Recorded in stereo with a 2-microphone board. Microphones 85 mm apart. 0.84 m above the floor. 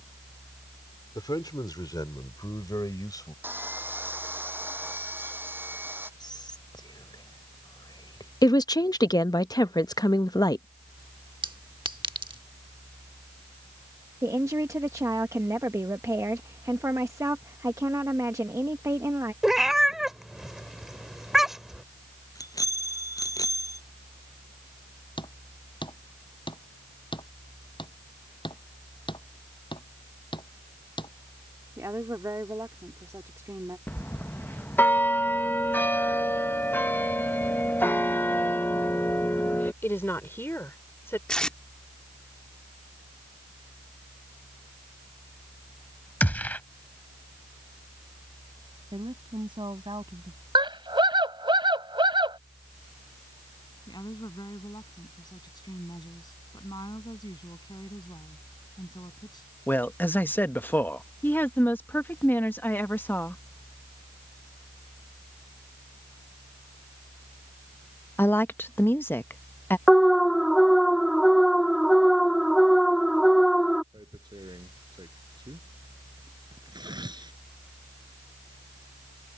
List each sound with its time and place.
1.1 s a man speaking: 55° left (ahead or behind); by 3.3 s 50° left (ahead or behind)
3.4 s sawing: 25° right (ahead or behind)
6.2 s whispering: 60° left (ahead or behind)
8.4 s a woman speaking: 55° left (ahead or behind)
11.4 s a clink: 85° right
14.2 s a woman speaking: 40° right (ahead or behind)
19.4 s a cat meowing: 5° right (ahead or behind)
22.4 s a bicycle bell: 45° left (ahead or behind)
25.2 s hammering: 85° left
31.8 s a woman speaking: 40° right (ahead or behind)
33.9 s a bell: 25° left (ahead or behind)
39.8 s a woman speaking: 30° left (ahead or behind)
41.3 s tape being pulled: 10° left (ahead or behind)
46.2 s a gunshot: 20° left (ahead or behind)
48.9 s a woman speaking: 85° right
50.5 s a scream: 80° right
53.9 s a woman speaking: 60° left (ahead or behind)
59.7 s a man speaking: 25° left (ahead or behind)
61.2 s a woman speaking: 25° left (ahead or behind)
68.2 s a woman speaking: 25° left (ahead or behind)
69.9 s an alarm: 5° left (ahead or behind)
73.9 s tearing paper: 65° right (ahead or behind)